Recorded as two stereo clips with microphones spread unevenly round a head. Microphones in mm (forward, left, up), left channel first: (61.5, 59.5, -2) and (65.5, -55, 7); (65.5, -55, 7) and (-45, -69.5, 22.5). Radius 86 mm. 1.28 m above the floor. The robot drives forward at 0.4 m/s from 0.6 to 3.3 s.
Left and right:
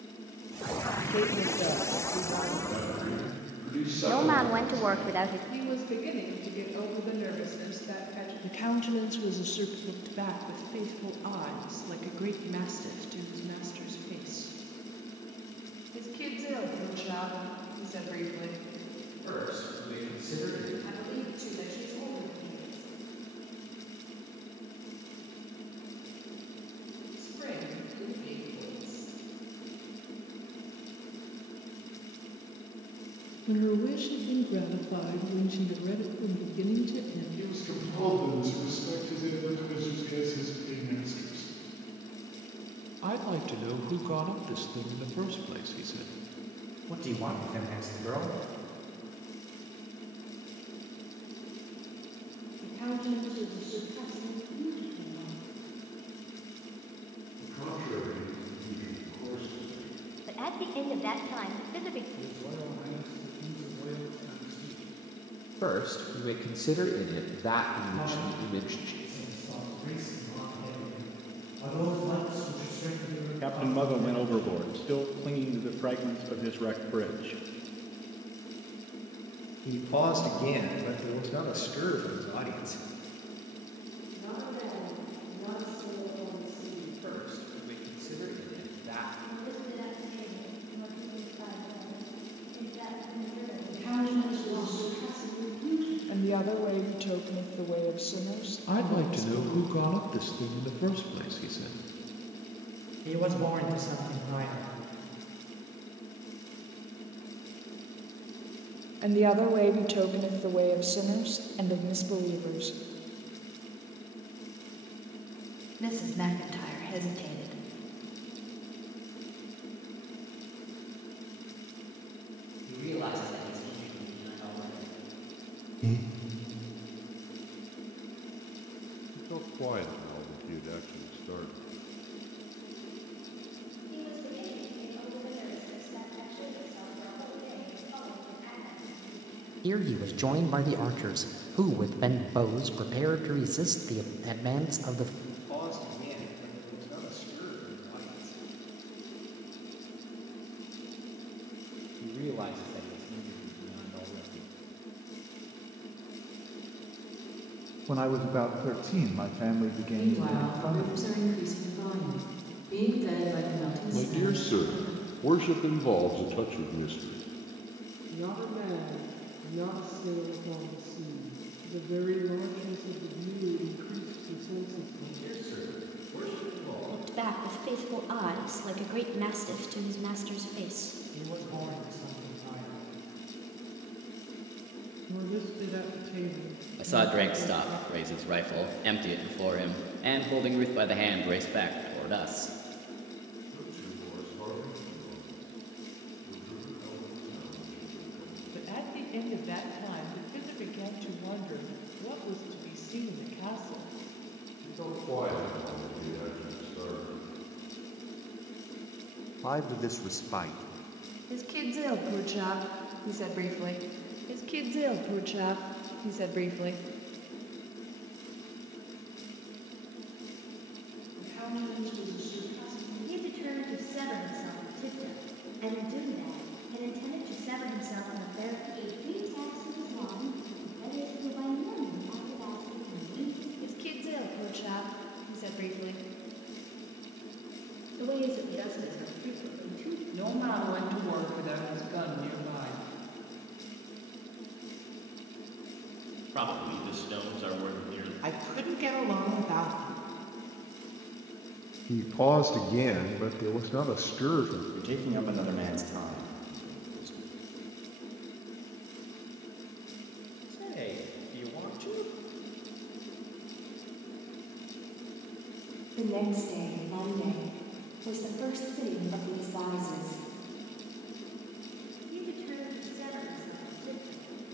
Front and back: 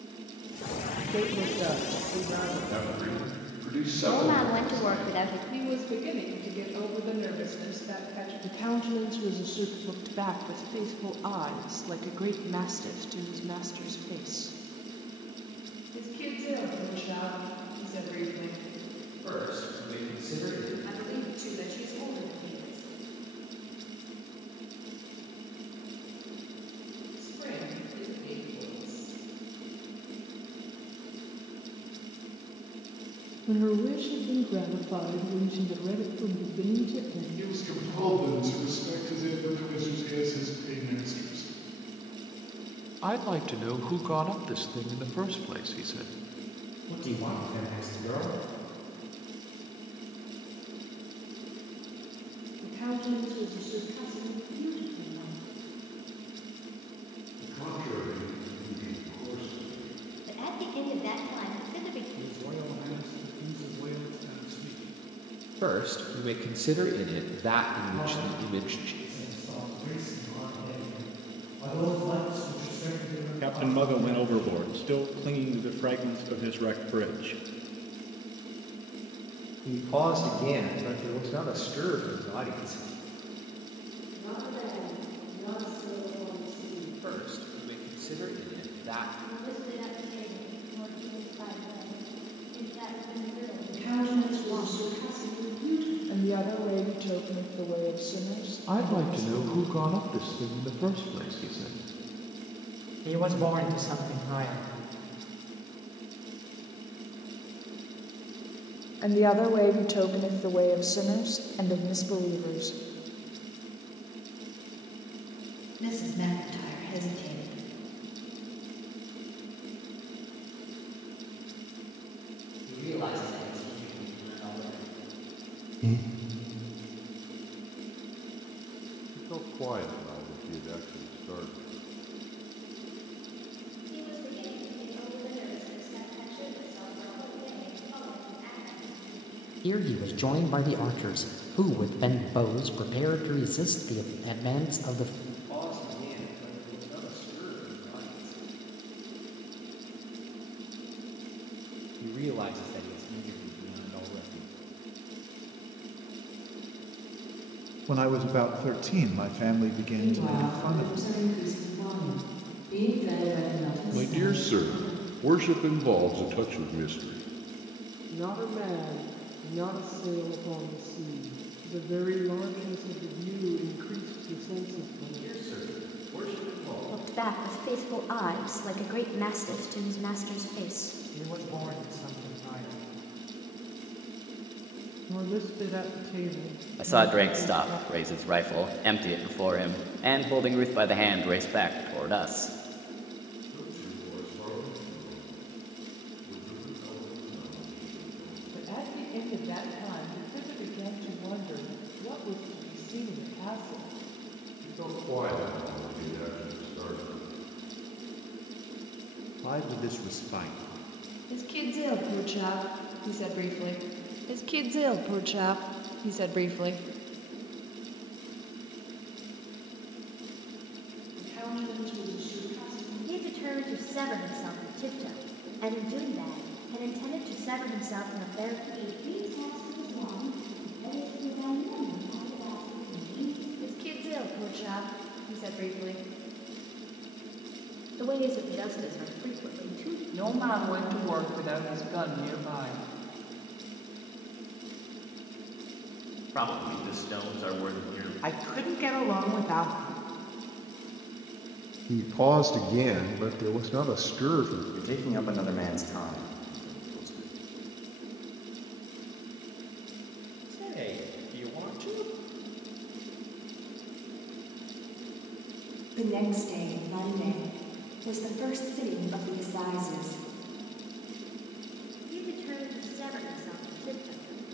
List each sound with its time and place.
1.1 s a woman speaking: 100° left, 0.5 m; by 2.6 s 145° left, 0.9 m
2.7 s a man speaking: 165° left, 3 m
4.0 s a woman speaking: 15° right, 0.8 m
5.5 s a woman speaking: 130° left, 1.6 m
8.4 s a woman speaking: 75° left, 0.8 m
9.9 s a woman speaking: 115° right, 1.1 m
15.9 s a woman speaking: 35° left, 3.5 m
19.2 s a man speaking: 115° left, 5.5 m
20.8 s a woman speaking: 160° left, 4 m
27.2 s a woman speaking: 60° left, 5.5 m
33.5 s a woman speaking: 110° left, 1.0 m
37.4 s a man speaking: 145° left, 3 m
43.0 s a woman speaking: 90° right, 1.0 m
46.9 s a man speaking: 10° left, 1.8 m
52.6 s a woman speaking: 170° left, 1.4 m
57.4 s a man speaking: 80° left, 4 m
60.3 s a woman speaking: 20° left, 1.4 m
62.2 s a man speaking: 175° right, 1.0 m
65.6 s a man speaking: 145° left, 0.5 m
67.9 s a man speaking: 95° left, 4.5 m
73.4 s a man speaking: straight behind, 0.7 m
79.7 s a man speaking: 95° left, 1.2 m
84.1 s a woman speaking: 80° left, 4.5 m
87.0 s a man speaking: 130° right, 1.6 m
89.2 s a woman speaking: 100° left, 5.5 m
93.7 s a woman speaking: straight behind, 3.5 m
96.1 s a woman speaking: 60° left, 1.0 m
98.7 s a woman speaking: 105° left, 0.6 m
103.0 s a man speaking: 120° right, 1.6 m
109.0 s a woman speaking: 55° right, 0.9 m
115.8 s a woman speaking: 15° left, 2.0 m
122.7 s a man speaking: 80° left, 4 m
125.8 s breathing: 175° left, 0.8 m
129.2 s a man speaking: 90° left, 0.5 m
133.9 s a woman speaking: 105° left, 4.5 m
139.6 s a man speaking: 30° right, 0.8 m
145.2 s a man speaking: 70° left, 2.0 m
152.0 s a man speaking: 155° right, 0.6 m
157.9 s a man speaking: 165° right, 0.7 m
159.9 s a woman speaking: 25° left, 4 m
163.9 s a man speaking: 150° left, 0.7 m
168.1 s a woman speaking: 100° right, 1.0 m
175.0 s a man speaking: 110° left, 4.5 m
176.9 s a woman speaking: 55° right, 1.3 m
181.1 s a man speaking: 60° right, 1.6 m
185.1 s a woman speaking: 105° right, 0.8 m
186.8 s a man speaking: 105° right, 0.8 m
193.5 s a man speaking: 65° left, 4 m
198.5 s a woman speaking: 75° left, 1.2 m
204.6 s a man speaking: 155° left, 3.5 m
209.4 s a man speaking: 25° left, 0.7 m
211.3 s a woman speaking: 25° right, 1.5 m
214.3 s a woman speaking: 135° right, 0.6 m
221.2 s a woman speaking: 105° left, 4 m
223.1 s a woman speaking: 125° right, 1.2 m
228.7 s a woman speaking: 5° right, 2.5 m
233.6 s a woman speaking: 100° left, 1.1 m
238.0 s a woman speaking: 115° right, 1.7 m
240.1 s a woman speaking: 115° right, 2 m
246.3 s a man speaking: 55° right, 1.6 m
248.2 s a woman speaking: 60° right, 1.2 m
251.9 s a man speaking: 135° left, 0.5 m
254.8 s a man speaking: 55° right, 1.4 m
260.5 s a man speaking: 140° left, 0.8 m
266.0 s a woman speaking: 160° left, 2 m
272.1 s a woman speaking: 95° right, 2 m